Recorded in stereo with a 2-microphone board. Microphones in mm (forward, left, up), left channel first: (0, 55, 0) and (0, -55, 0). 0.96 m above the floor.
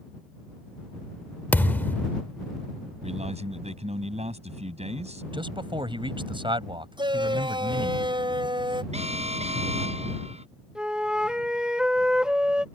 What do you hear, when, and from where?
1.5 s a thud: 15° left (ahead or behind)
3.0 s a man speaking: 80° right
5.3 s a man speaking: 50° right (ahead or behind)
7.0 s a shout: 45° right (ahead or behind)
8.9 s an alarm: 75° right (ahead or behind)
10.8 s a flute: 10° right (ahead or behind)